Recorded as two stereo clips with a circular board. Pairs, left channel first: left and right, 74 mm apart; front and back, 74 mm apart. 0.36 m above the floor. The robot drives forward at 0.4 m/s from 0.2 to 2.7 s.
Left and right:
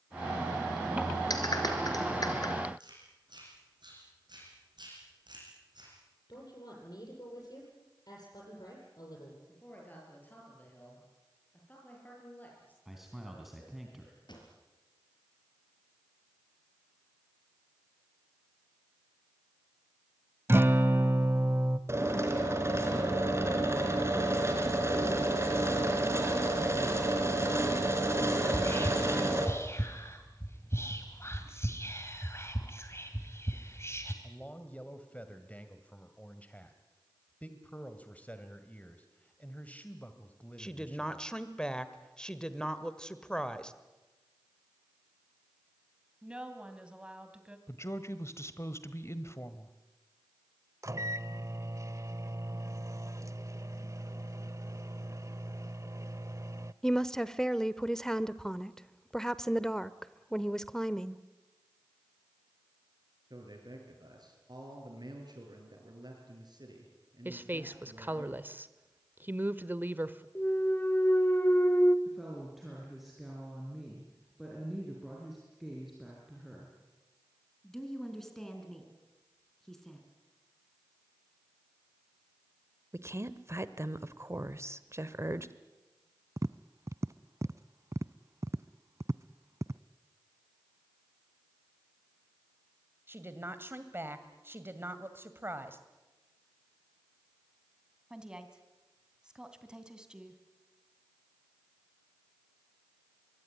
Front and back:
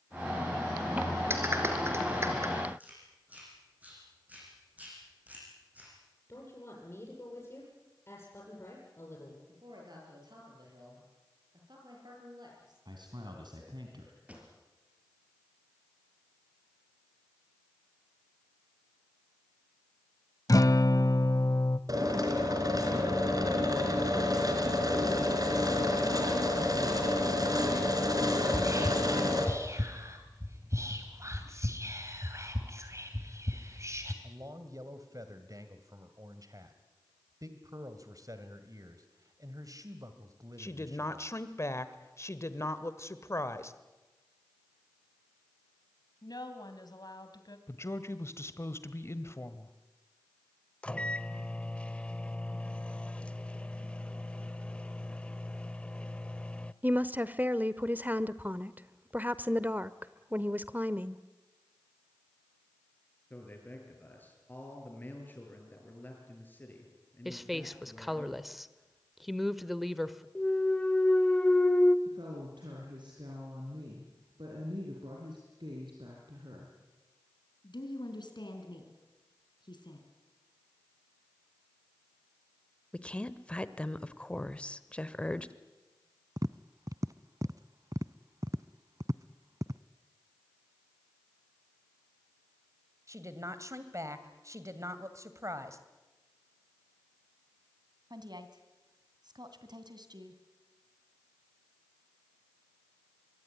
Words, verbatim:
Don't you want me to go with you? Asked Button Bright, a little. Before I got to the top of the hill, I thought my heart relaxed. I smiled as I thanked her. A long yellow feather dangled from her orange hat. Big pearls were set in her ears, and her shoe buckles glittered. She did not shrink back. She did not look surprised. No one is allowed to go. But Georgie was disposed to be informal. He must have fairly put his hand upon it, perhaps in the dark, when he was climbing. So they begged of us, all the male children that were left in the city. His face was colorless. He moved the lever. The fellow turned his scowl on me, but Anita brought his gaze back to her. Do you understand me? He said. We can't fight them, of course, Jeff urged. She did not shrink back. She did not look surprised. twenty-eight. Scotch potato stew.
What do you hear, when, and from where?
1.3 s a clap: 125° left, 3.5 m; by 2.5 s 130° left, 4 m
2.8 s chewing: 110° right, 9.5 m
6.3 s a woman speaking: 60° left, 10 m
9.5 s a man speaking: 160° left, 9.5 m
12.8 s a man speaking: 175° right, 3.5 m
14.3 s a pop: 110° left, 6 m
20.5 s a guitar: 35° right, 0.9 m
21.9 s a drill: 145° right, 4 m
28.5 s whispering: 140° left, 2.5 m
34.2 s a man speaking: 160° left, 2 m
40.6 s a woman speaking: 15° left, 1.5 m
46.2 s a woman speaking: 15° right, 3 m
47.7 s a woman speaking: 45° left, 1.5 m
50.8 s a microwave: 70° right, 0.8 m
56.8 s a woman speaking: 165° left, 0.9 m
63.3 s a man speaking: 65° right, 7.5 m
67.2 s a woman speaking: 95° right, 1.1 m
70.3 s a clunk: 60° left, 1.1 m
72.0 s a woman speaking: 175° right, 6 m
77.6 s a woman speaking: 5° left, 5 m
82.9 s a woman speaking: 65° right, 1.2 m
86.4 s tapping: 140° right, 0.5 m
93.1 s a woman speaking: 145° right, 2 m
98.1 s a woman speaking: 170° right, 2.5 m